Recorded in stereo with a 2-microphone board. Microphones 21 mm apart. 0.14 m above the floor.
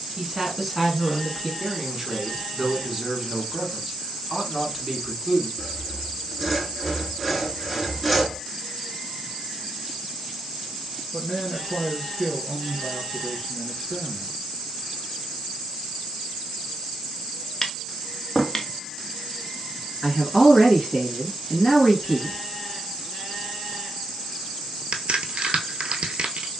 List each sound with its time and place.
0.2 s a woman speaking: 20° right (ahead or behind), 1.1 m; by 1.5 s 30° left (ahead or behind), 1.2 m
1.6 s a man speaking: 10° right (ahead or behind), 1.1 m
5.6 s sawing: centre (ahead or behind), 0.9 m
11.1 s a man speaking: 55° left (ahead or behind), 1.9 m
17.6 s tapping: 20° left (ahead or behind), 0.5 m
20.0 s a man speaking: 40° left (ahead or behind), 2 m
24.9 s a crack: 70° right (ahead or behind), 0.6 m